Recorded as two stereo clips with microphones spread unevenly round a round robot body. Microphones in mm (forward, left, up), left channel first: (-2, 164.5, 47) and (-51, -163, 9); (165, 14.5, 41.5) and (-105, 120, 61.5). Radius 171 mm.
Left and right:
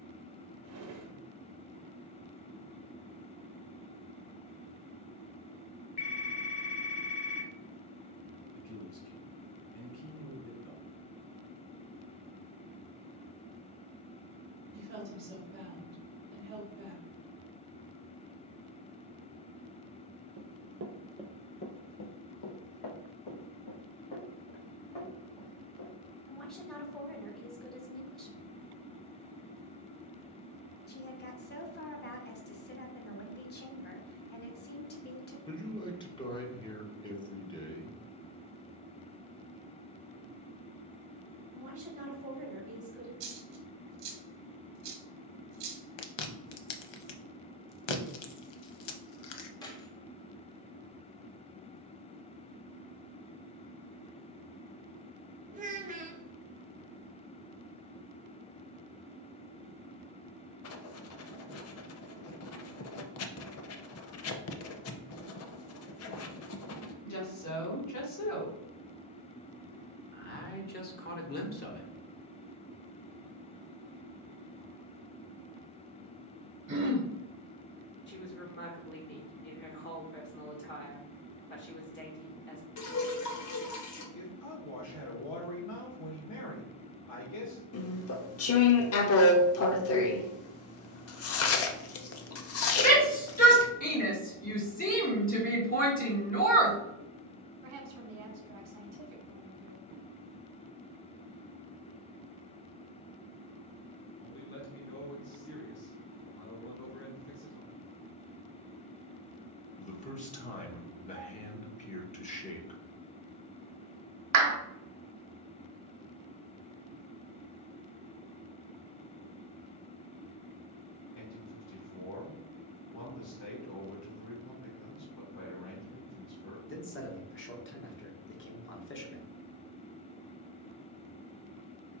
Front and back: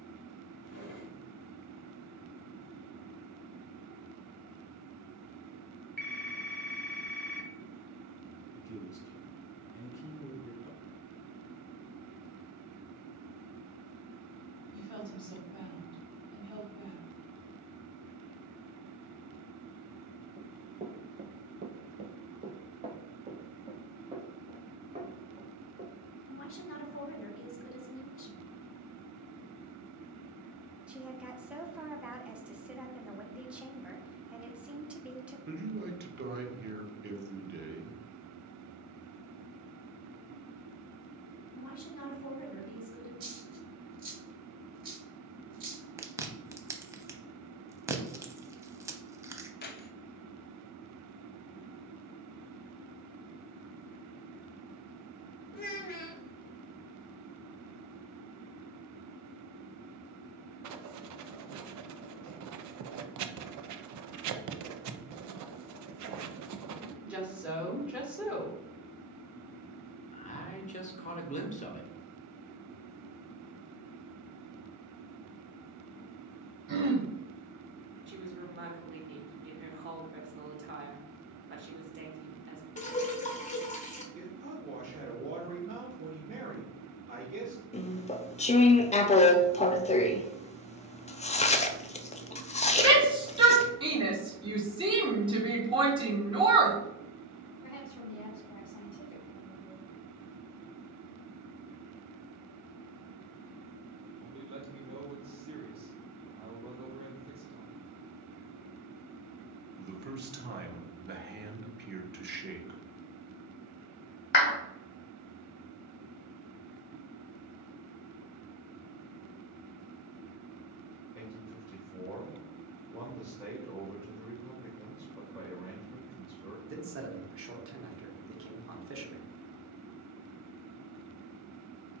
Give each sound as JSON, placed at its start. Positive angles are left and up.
{"t": 0.6, "sound": "a drawer", "azimuth_deg": -70, "distance_m": 1.1}
{"t": 6.0, "sound": "a phone ringing", "azimuth_deg": 65, "distance_m": 2.0}
{"t": 8.5, "sound": "a man speaking", "azimuth_deg": 55, "distance_m": 2.0}
{"t": 14.7, "sound": "a woman speaking", "azimuth_deg": -80, "distance_m": 1.6}
{"t": 20.4, "sound": "running footsteps", "azimuth_deg": -120, "distance_m": 0.6}
{"t": 26.3, "sound": "a woman speaking", "azimuth_deg": -10, "distance_m": 1.0}
{"t": 30.9, "sound": "a woman speaking", "azimuth_deg": 70, "distance_m": 0.9}
{"t": 35.5, "sound": "a man speaking", "azimuth_deg": 155, "distance_m": 0.9}
{"t": 41.5, "sound": "a woman speaking", "azimuth_deg": -55, "distance_m": 1.5}
{"t": 43.2, "sound": "a dropped coin", "azimuth_deg": -135, "distance_m": 1.2}
{"t": 46.0, "sound": "chewing", "azimuth_deg": 80, "distance_m": 0.7}
{"t": 49.6, "sound": "keys jangling", "azimuth_deg": 0, "distance_m": 0.6}
{"t": 55.5, "sound": "a child speaking", "azimuth_deg": -55, "distance_m": 0.8}
{"t": 60.6, "sound": "writing", "azimuth_deg": 130, "distance_m": 0.5}
{"t": 67.0, "sound": "a woman speaking", "azimuth_deg": 70, "distance_m": 1.6}
{"t": 70.1, "sound": "a man speaking", "azimuth_deg": 25, "distance_m": 1.0}
{"t": 76.7, "sound": "throat clearing", "azimuth_deg": -150, "distance_m": 1.4}
{"t": 78.1, "sound": "a woman speaking", "azimuth_deg": 130, "distance_m": 1.6}
{"t": 82.8, "sound": "dripping", "azimuth_deg": 40, "distance_m": 1.0}
{"t": 84.2, "sound": "a man speaking", "azimuth_deg": 95, "distance_m": 1.2}
{"t": 87.7, "sound": "chewing", "azimuth_deg": 40, "distance_m": 0.5}
{"t": 92.8, "sound": "a shout", "azimuth_deg": 105, "distance_m": 1.3}
{"t": 97.6, "sound": "a woman speaking", "azimuth_deg": -90, "distance_m": 1.2}
{"t": 104.2, "sound": "a man speaking", "azimuth_deg": 100, "distance_m": 0.9}
{"t": 109.8, "sound": "a man speaking", "azimuth_deg": 140, "distance_m": 1.0}
{"t": 114.3, "sound": "a clap", "azimuth_deg": -70, "distance_m": 1.1}
{"t": 121.2, "sound": "a man speaking", "azimuth_deg": 70, "distance_m": 1.9}
{"t": 126.7, "sound": "a man speaking", "azimuth_deg": 130, "distance_m": 1.2}